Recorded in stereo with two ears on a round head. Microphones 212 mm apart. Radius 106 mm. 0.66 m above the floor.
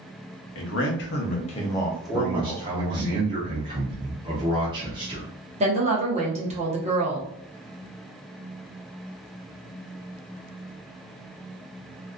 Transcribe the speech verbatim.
A grand tournament came off for Ralph Alexander and Company of Rochester. Then the lover went and told the girl.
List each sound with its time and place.
0.6 s a man speaking: 55° left (ahead or behind), 0.9 m; by 3.1 s 25° right (ahead or behind), 1.1 m
2.1 s a man speaking: 20° right (ahead or behind), 0.6 m
5.6 s a woman speaking: 25° right (ahead or behind), 0.7 m